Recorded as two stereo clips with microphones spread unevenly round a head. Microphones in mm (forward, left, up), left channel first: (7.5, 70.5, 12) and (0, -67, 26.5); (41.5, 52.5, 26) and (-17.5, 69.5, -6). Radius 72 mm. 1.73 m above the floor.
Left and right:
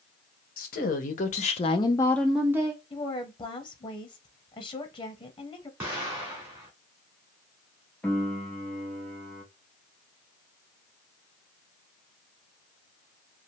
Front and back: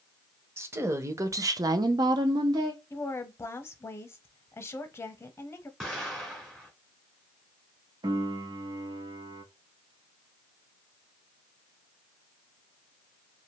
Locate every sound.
0.6 s a woman speaking: 115° left, 1.0 m; by 2.8 s 160° right, 0.5 m
2.9 s a woman speaking: 25° left, 0.8 m
5.8 s an explosion: 65° right, 1.5 m
8.0 s a piano: 170° left, 0.8 m